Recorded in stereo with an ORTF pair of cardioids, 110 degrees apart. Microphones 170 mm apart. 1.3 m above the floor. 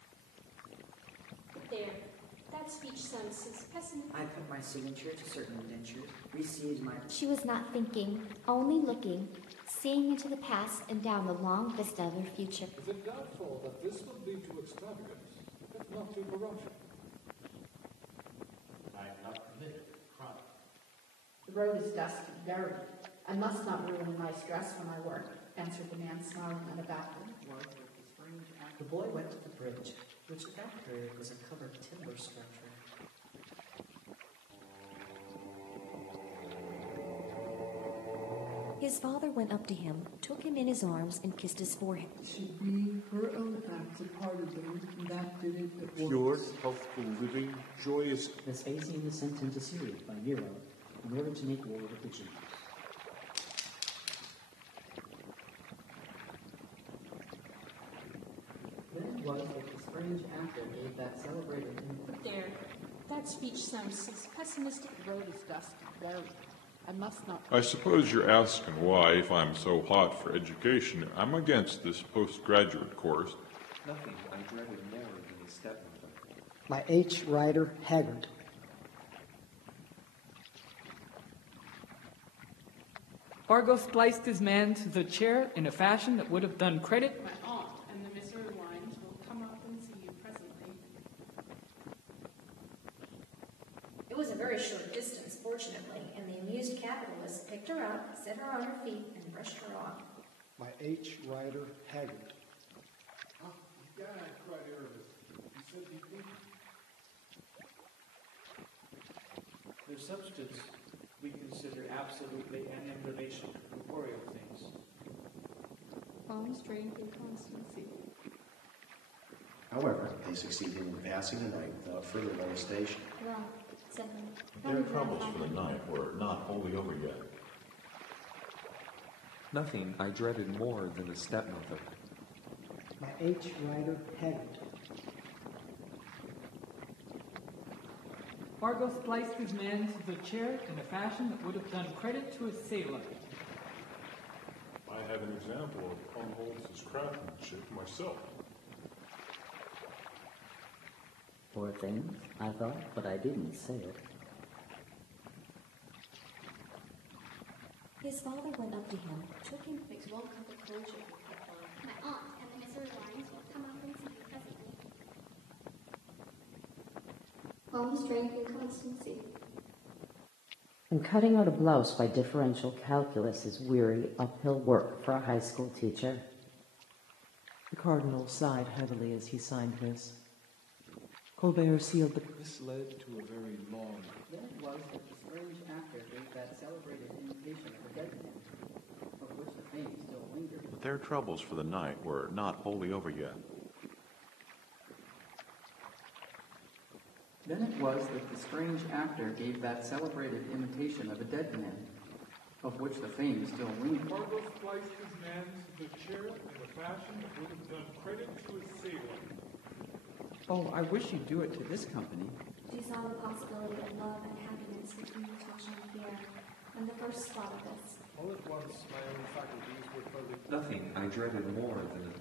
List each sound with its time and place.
1.5 s a woman speaking: 35° right, 4 m
4.1 s a man speaking: 60° right, 3 m
7.1 s a woman speaking: 40° left, 1.1 m
12.8 s a man speaking: 40° right, 4.5 m
18.9 s a man speaking: 40° right, 4.5 m
21.5 s a woman speaking: 65° right, 4.5 m
27.1 s a man speaking: 50° right, 3.5 m
28.8 s a man speaking: 55° right, 3.5 m
34.5 s singing: 30° right, 4 m
38.8 s a woman speaking: 65° left, 0.6 m
42.2 s a woman speaking: 15° right, 2.0 m
45.8 s a man speaking: 20° right, 1.1 m
48.5 s a man speaking: straight ahead, 1.5 m
53.4 s a pop: 55° left, 1.4 m
58.9 s a man speaking: 40° right, 4.5 m
62.1 s a woman speaking: 25° right, 1.7 m
65.0 s a woman speaking: 30° right, 0.9 m
67.5 s a man speaking: 70° left, 0.6 m
73.8 s a man speaking: 45° left, 1.6 m
76.7 s a man speaking: 25° left, 0.6 m
83.5 s a man speaking: 65° left, 0.6 m
87.2 s a woman speaking: 65° left, 1.9 m
94.1 s a woman speaking: 45° right, 4 m
100.6 s a man speaking: 40° right, 1.1 m
103.4 s a man speaking: 65° right, 3 m
109.9 s a man speaking: 55° right, 3 m
116.3 s a woman speaking: 65° left, 1.4 m
119.7 s a man speaking: 55° right, 2.5 m
123.2 s a woman speaking: 40° right, 2.5 m
124.5 s a man speaking: 35° left, 1.8 m
129.5 s a man speaking: 25° left, 0.8 m
133.0 s a man speaking: 65° left, 1.2 m
138.6 s a man speaking: 5° left, 1.6 m
144.9 s a man speaking: 35° left, 1.8 m
151.5 s a man speaking: straight ahead, 0.8 m
158.0 s a woman speaking: 35° right, 1.5 m
159.9 s a woman speaking: 60° right, 3 m
161.8 s a woman speaking: 60° right, 3 m
167.7 s a woman speaking: 25° right, 4 m
170.9 s a woman speaking: 15° left, 0.6 m
177.7 s a woman speaking: 55° left, 0.6 m
182.4 s a man speaking: straight ahead, 1.4 m
184.3 s a man speaking: 40° right, 3.5 m
190.7 s a man speaking: 5° right, 0.5 m
197.4 s a man speaking: 15° right, 2.5 m
204.1 s a man speaking: 50° right, 4 m
210.5 s a man speaking: 60° left, 0.9 m
212.7 s a woman speaking: 55° right, 2.5 m
218.2 s a man speaking: 70° left, 1.4 m
220.5 s a man speaking: 70° right, 2 m